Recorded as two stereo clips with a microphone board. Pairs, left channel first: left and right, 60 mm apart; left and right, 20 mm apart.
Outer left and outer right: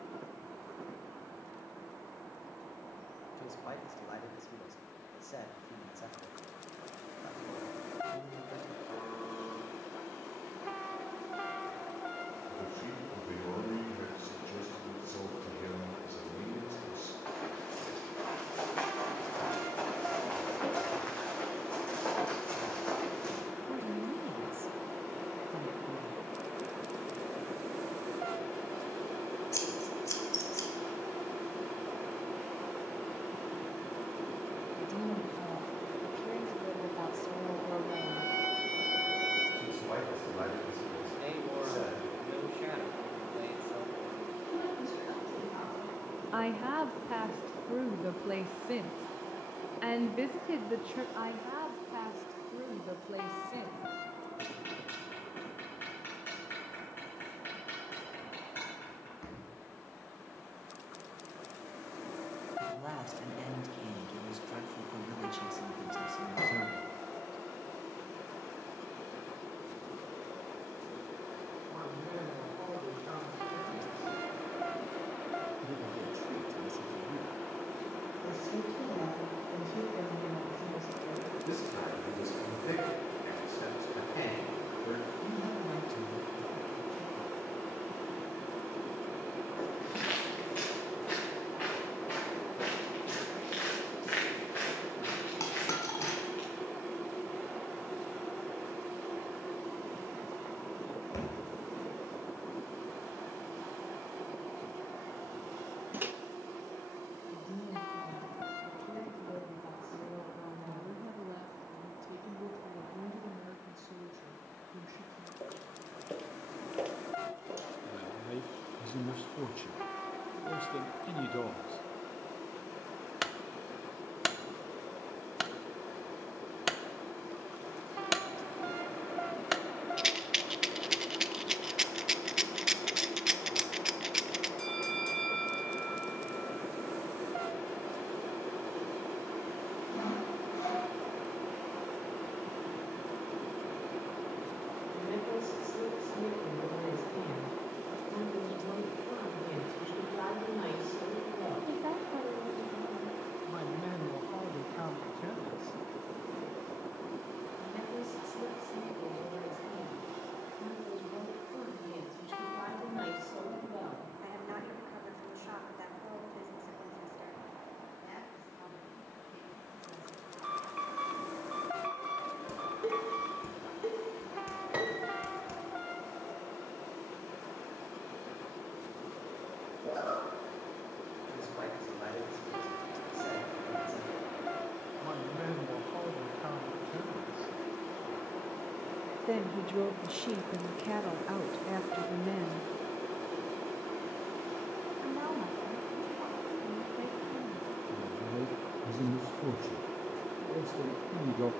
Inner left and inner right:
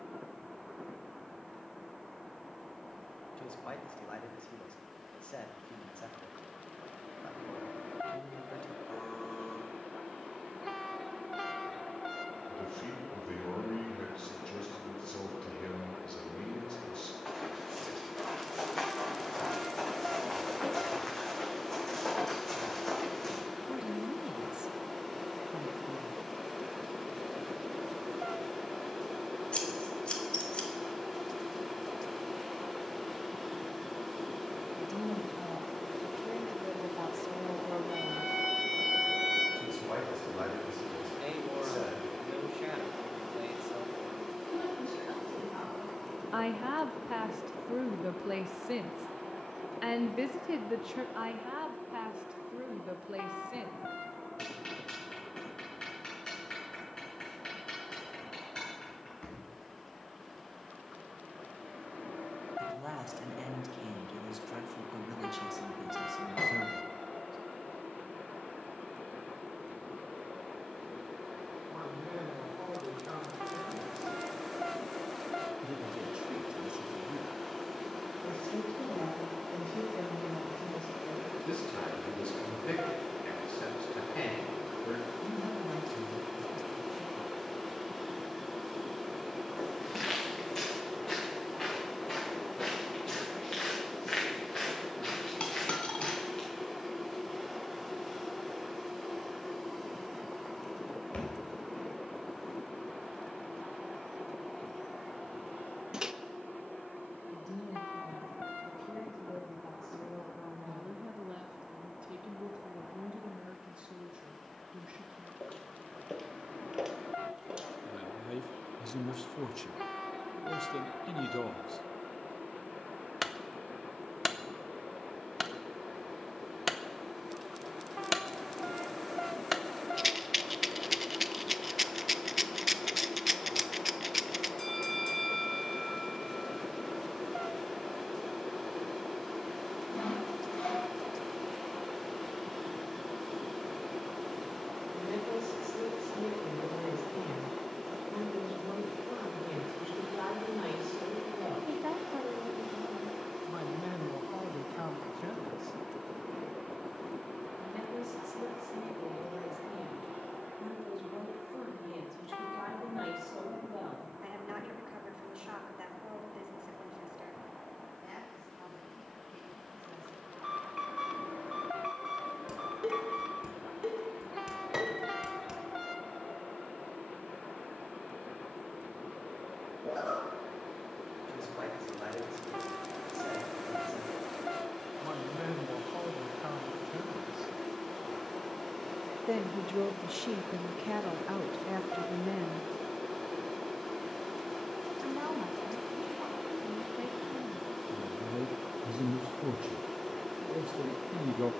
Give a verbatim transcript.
Despite his delighted Asilas said a few minutes after, the defeat of the army had suggested itself to him as a means of What means? Demon called, appearing to live without soil or rain. Despite his delighted Asilas said, no shadow will lay itself on. I have passed through the place since, and visited the church. I have passed through the place since. At last an end came to this dreadful gorilla chasing business in Missouri. My men are hardly common criminals. Didn't get treated for this whole year. They stripped him naked and took from him what was necessary. This time he was convicted and sentenced to hang on the third. You have a right to it, but we can keep him. The demon called, appearing to live without soil or rain. While we have left, we have taken with you a wounded American soldier whom she can't. My wife has a misfortune, worse than any dog's. The necklace slipped smoothly over his hand. Upon those white firm hands which could guide the knife so well. Is that how we were begun? My men were hardly common generous. The necklace slipped smoothly over his hand. Upon those white firm hands which could guide the knife so well. I have not yet recovered from the shock of that horrible business at Winchester. That is how the people came to possess it. Despite his delighted Asilas said a few minutes after, my men were hardly common generous. Then he drove the sheep and the cattle out after the men. And now, my friend, I should want to be your great tunnel. My wife has a misfortune, worse than any dog.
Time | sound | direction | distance
3.4 | a man speaking | 70° left (ahead or behind) | 1.6 m
8.8 | typing on a keyboard | 30° left (ahead or behind) | 9.5 m
12.5 | a man speaking | 40° left (ahead or behind) | 6.5 m
17.2 | running footsteps | 30° left (ahead or behind) | 7.5 m
23.7 | a woman speaking | 40° right (ahead or behind) | 1.0 m
29.5 | scissors | 60° left (ahead or behind) | 2 m
34.8 | a woman speaking | 10° left (ahead or behind) | 1.4 m
37.9 | a violin | 25° left (ahead or behind) | 10 m
39.5 | a man speaking | 30° left (ahead or behind) | 7.5 m
41.1 | a man speaking | 30° right (ahead or behind) | 1.9 m
44.5 | a woman speaking | 85° left | 5.5 m
46.3 | a woman speaking | 20° right (ahead or behind) | 0.6 m
51.1 | a woman speaking | 60° right (ahead or behind) | 1.1 m
54.4 | ticking | 40° left (ahead or behind) | 8.5 m
59.2 | a thud | 70° left (ahead or behind) | 5 m
62.6 | a man speaking | 10° right (ahead or behind) | 1.7 m
66.4 | a piano | 75° left (ahead or behind) | 5 m
71.7 | a man speaking | 35° right (ahead or behind) | 4 m
75.6 | a man speaking | 55° right (ahead or behind) | 1.3 m
78.2 | a woman speaking | 80° left | 4 m
81.5 | a man speaking | 60° left (ahead or behind) | 4.5 m
85.2 | a man speaking | 10° left (ahead or behind) | 5 m
89.6 | footsteps | 20° left (ahead or behind) | 6.5 m
95.4 | a dropped coin | 60° left (ahead or behind) | 3 m
101.1 | a thud | 70° left (ahead or behind) | 3.5 m
105.9 | a microwave | 35° right (ahead or behind) | 0.6 m
107.3 | a woman speaking | 20° left (ahead or behind) | 2.0 m
110.6 | a woman speaking | 65° right (ahead or behind) | 1.4 m
115.4 | footsteps | 40° left (ahead or behind) | 2.5 m
117.8 | a man speaking | 25° left (ahead or behind) | 0.7 m
123.2 | a clunk | centre (ahead or behind) | 0.8 m
130.0 | a rattle | 10° right (ahead or behind) | 0.6 m
134.6 | a bell | 5° left (ahead or behind) | 1.3 m
139.9 | sawing | 65° left (ahead or behind) | 3 m
144.9 | a woman speaking | 35° left (ahead or behind) | 7 m
151.7 | a woman speaking | 80° right | 1.1 m
153.5 | a man speaking | 15° left (ahead or behind) | 0.7 m
157.6 | a woman speaking | centre (ahead or behind) | 4 m
164.2 | a woman speaking | 55° right (ahead or behind) | 2.5 m
168.0 | a woman speaking | 55° left (ahead or behind) | 6 m
170.3 | an alarm | 15° right (ahead or behind) | 1.9 m
172.5 | dishes clattering | 45° right (ahead or behind) | 1.9 m
174.7 | a piano | 25° right (ahead or behind) | 1.3 m
179.8 | a zipper | 5° right (ahead or behind) | 7 m
181.3 | a man speaking | 25° left (ahead or behind) | 7.5 m
185.0 | a man speaking | 25° right (ahead or behind) | 1.6 m
189.3 | a woman speaking | 15° right (ahead or behind) | 0.5 m
195.0 | a woman speaking | 50° right (ahead or behind) | 2 m
197.9 | a man speaking | 55° right (ahead or behind) | 0.7 m